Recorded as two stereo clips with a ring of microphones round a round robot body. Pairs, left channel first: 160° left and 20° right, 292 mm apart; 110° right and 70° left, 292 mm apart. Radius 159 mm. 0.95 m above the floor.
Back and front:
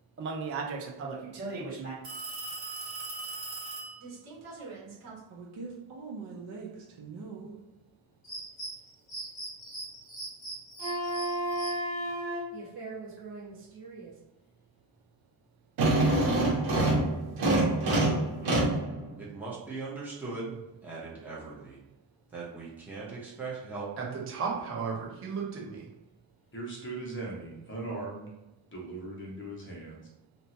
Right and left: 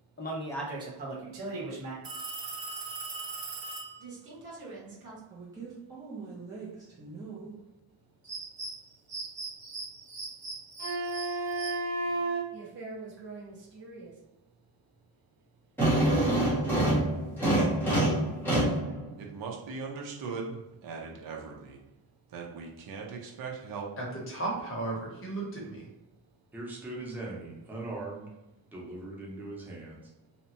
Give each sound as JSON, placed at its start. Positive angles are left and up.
{"t": 0.2, "sound": "a man speaking", "azimuth_deg": -70, "distance_m": 0.6}
{"t": 2.0, "sound": "a phone ringing", "azimuth_deg": 10, "distance_m": 1.7}
{"t": 4.0, "sound": "a woman speaking", "azimuth_deg": 15, "distance_m": 1.6}
{"t": 5.3, "sound": "a woman speaking", "azimuth_deg": -10, "distance_m": 0.6}
{"t": 8.2, "sound": "a bird", "azimuth_deg": 115, "distance_m": 0.6}
{"t": 10.8, "sound": "a flute", "azimuth_deg": 10, "distance_m": 1.7}
{"t": 12.5, "sound": "a woman speaking", "azimuth_deg": 20, "distance_m": 1.0}
{"t": 15.8, "sound": "a drill", "azimuth_deg": -30, "distance_m": 0.8}
{"t": 19.2, "sound": "a man speaking", "azimuth_deg": 60, "distance_m": 0.6}
{"t": 24.0, "sound": "a man speaking", "azimuth_deg": -70, "distance_m": 0.8}
{"t": 26.5, "sound": "a man speaking", "azimuth_deg": 150, "distance_m": 0.7}